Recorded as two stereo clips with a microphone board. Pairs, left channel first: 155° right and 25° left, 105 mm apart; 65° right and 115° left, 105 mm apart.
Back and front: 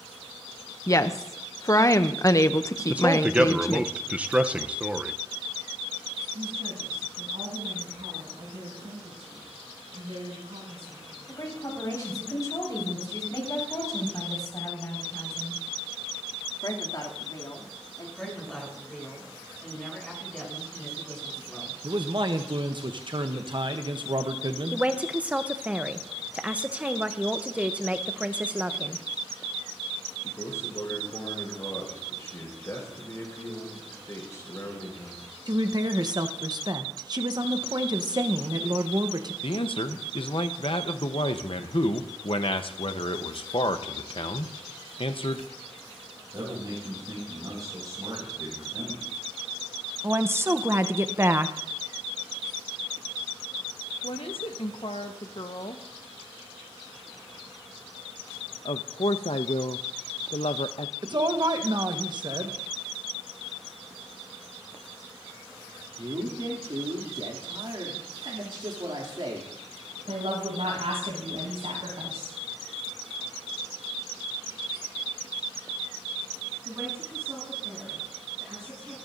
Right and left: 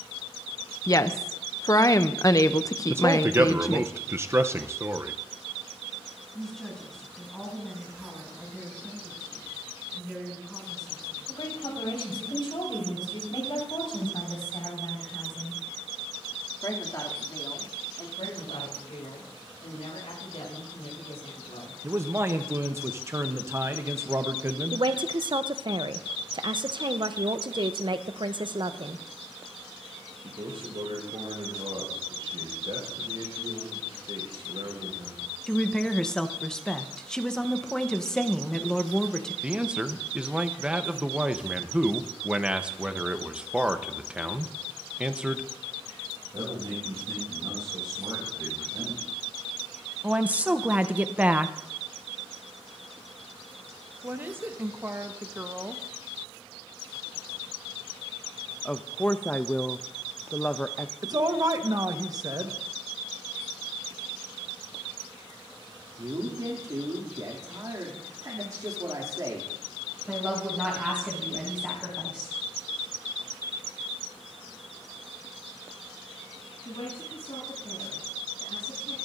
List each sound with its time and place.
0.9 s a woman speaking: 110° right, 0.6 m
2.9 s a man speaking: 85° left, 0.7 m
6.3 s a woman speaking: 20° left, 7 m
11.3 s a woman speaking: 105° right, 5 m
16.6 s a woman speaking: 115° right, 2.5 m
18.2 s a woman speaking: 75° right, 8 m
21.8 s a man speaking: 55° left, 0.8 m
24.7 s a man speaking: 95° left, 0.8 m
30.2 s a man speaking: 140° left, 4.5 m
35.5 s a woman speaking: 15° left, 0.9 m
39.4 s a man speaking: 170° right, 0.9 m
46.3 s a man speaking: 75° left, 8 m
50.0 s a woman speaking: 55° left, 0.7 m
54.0 s a woman speaking: straight behind, 1.2 m
58.6 s a woman speaking: 145° right, 0.5 m
61.0 s a woman speaking: 65° left, 1.3 m
66.0 s a man speaking: 60° left, 2.5 m
70.1 s a woman speaking: 35° left, 6.5 m
76.7 s a man speaking: 45° right, 7.5 m